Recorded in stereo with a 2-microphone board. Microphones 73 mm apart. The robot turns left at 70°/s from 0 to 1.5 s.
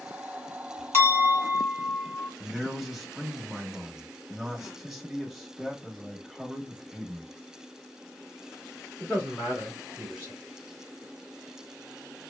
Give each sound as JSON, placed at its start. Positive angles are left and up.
{"t": 0.9, "sound": "a clink", "azimuth_deg": 140, "distance_m": 1.3}
{"t": 2.4, "sound": "a man speaking", "side_deg": -5, "distance_m": 0.9}
{"t": 9.0, "sound": "a man speaking", "side_deg": -10, "distance_m": 1.2}